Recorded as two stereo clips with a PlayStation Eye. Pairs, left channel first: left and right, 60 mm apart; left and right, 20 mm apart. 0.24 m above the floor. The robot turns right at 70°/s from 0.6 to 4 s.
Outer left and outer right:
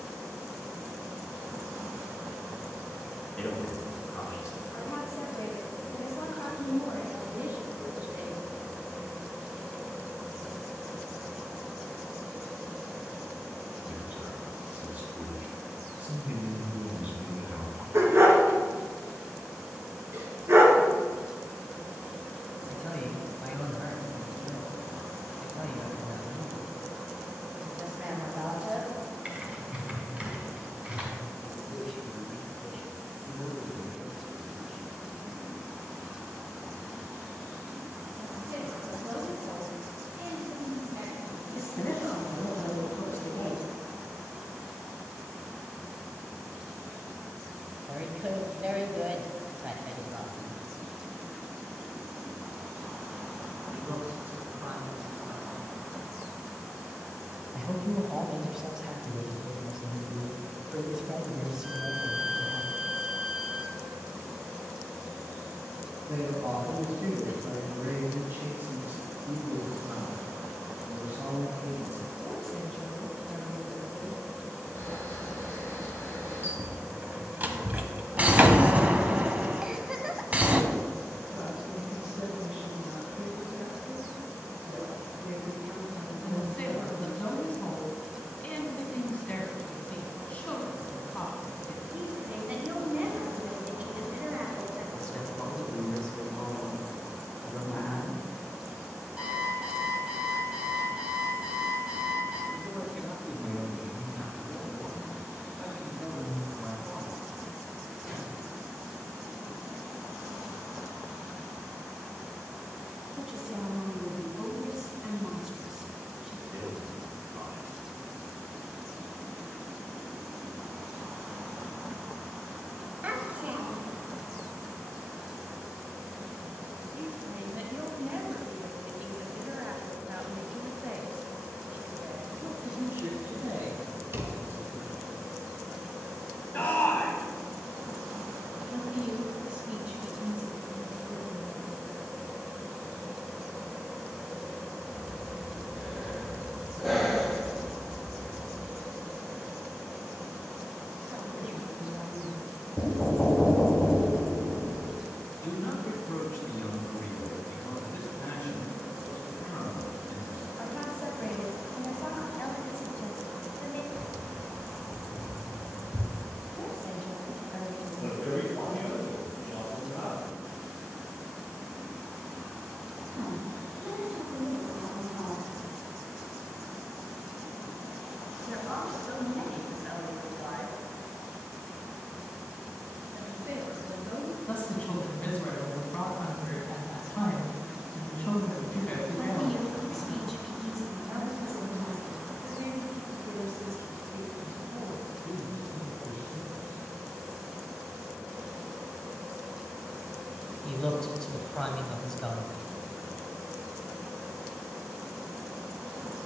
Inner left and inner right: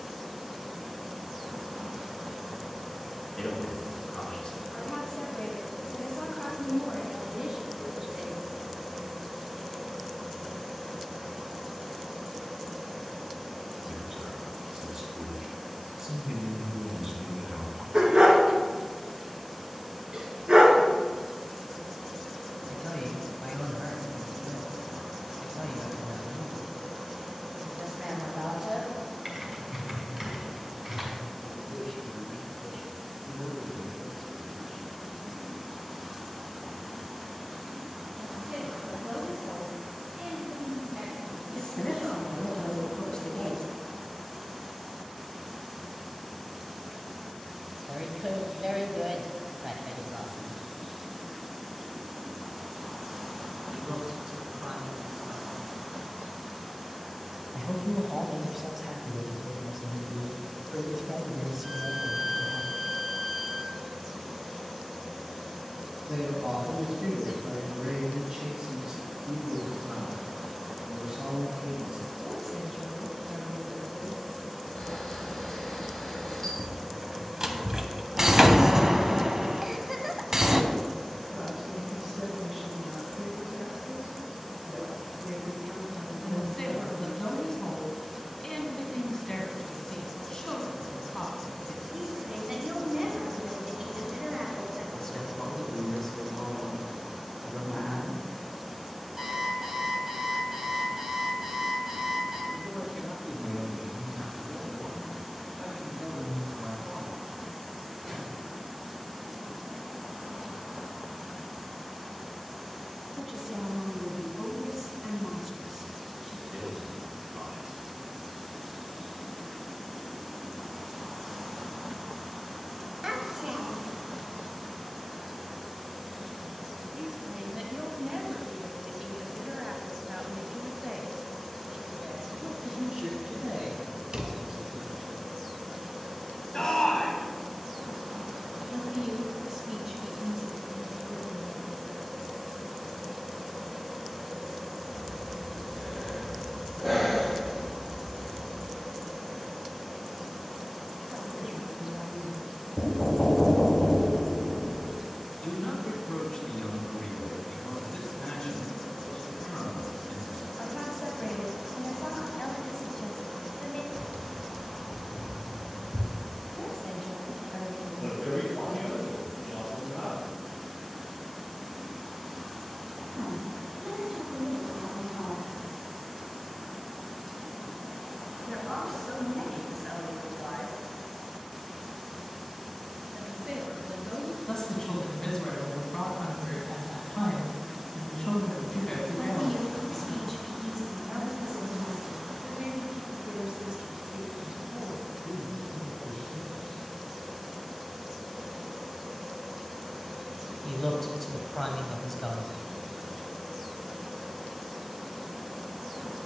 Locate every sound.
3.4 s a man speaking: 15° left (ahead or behind), 2.5 m; by 4.6 s 55° left (ahead or behind), 2.5 m
4.7 s a woman speaking: 60° left (ahead or behind), 2.0 m
7.1 s a woman speaking: 30° right (ahead or behind), 1.8 m
13.9 s a man speaking: 25° right (ahead or behind), 2.5 m
17.9 s a dog barking: 55° right (ahead or behind), 1.4 m
22.7 s a man speaking: 20° left (ahead or behind), 1.4 m
27.6 s a woman speaking: 20° right (ahead or behind), 1.8 m
29.2 s typing on a keyboard: 25° right (ahead or behind), 2 m
31.4 s a man speaking: centre (ahead or behind), 1.5 m
38.2 s a woman speaking: 50° right (ahead or behind), 3 m
41.5 s a woman speaking: 50° left (ahead or behind), 1.6 m
47.9 s a woman speaking: 25° right (ahead or behind), 1.0 m
53.7 s a man speaking: 40° right (ahead or behind), 2.5 m
57.5 s a man speaking: 10° right (ahead or behind), 0.9 m
61.6 s a violin: 5° right (ahead or behind), 1.1 m
66.1 s a man speaking: 45° right (ahead or behind), 2 m
72.2 s a woman speaking: 5° left (ahead or behind), 2.5 m
74.8 s a camera shutter: 35° left (ahead or behind), 3 m
76.6 s a door slam: 35° right (ahead or behind), 0.7 m
78.2 s an explosion: 30° right (ahead or behind), 0.7 m
79.6 s a giggle: 15° right (ahead or behind), 0.6 m
81.3 s a woman speaking: 20° right (ahead or behind), 2.5 m
86.2 s a woman speaking: 30° left (ahead or behind), 1.7 m
91.9 s a woman speaking: 25° right (ahead or behind), 2.0 m
94.9 s a man speaking: 20° left (ahead or behind), 1.9 m
99.2 s an alarm clock: 20° right (ahead or behind), 3 m
102.5 s a man speaking: centre (ahead or behind), 1.7 m
108.0 s a microwave: centre (ahead or behind), 3.5 m
113.1 s a woman speaking: 10° right (ahead or behind), 1.9 m
116.5 s a man speaking: 50° right (ahead or behind), 3 m
123.0 s a child speaking: 30° right (ahead or behind), 0.8 m
126.9 s a woman speaking: 30° right (ahead or behind), 1.1 m
132.4 s a man speaking: 40° right (ahead or behind), 2.5 m
134.1 s a drawer: 50° right (ahead or behind), 0.7 m
136.5 s a shout: 35° left (ahead or behind), 1.8 m
138.7 s a woman speaking: 25° right (ahead or behind), 2.5 m
144.9 s breathing: centre (ahead or behind), 1.2 m
151.1 s a woman speaking: 25° right (ahead or behind), 1.4 m
152.8 s knocking: 10° left (ahead or behind), 1.0 m
155.4 s a man speaking: 55° left (ahead or behind), 2.5 m
160.6 s a woman speaking: 15° left (ahead or behind), 1.1 m
162.4 s a woman speaking: 35° left (ahead or behind), 1.2 m
163.9 s keys jangling: 25° left (ahead or behind), 1.6 m
166.5 s a woman speaking: 25° left (ahead or behind), 2.5 m
168.0 s a man speaking: 10° left (ahead or behind), 3.5 m
173.1 s a woman speaking: 35° right (ahead or behind), 3 m
178.5 s a woman speaking: 5° left (ahead or behind), 2.5 m
183.1 s a woman speaking: 40° right (ahead or behind), 3.5 m
184.5 s a woman speaking: 30° left (ahead or behind), 1.9 m
189.2 s a woman speaking: 5° left (ahead or behind), 2 m
191.1 s a woman speaking: 55° right (ahead or behind), 2 m
195.2 s a man speaking: 55° left (ahead or behind), 3 m
200.7 s a man speaking: 10° left (ahead or behind), 1.0 m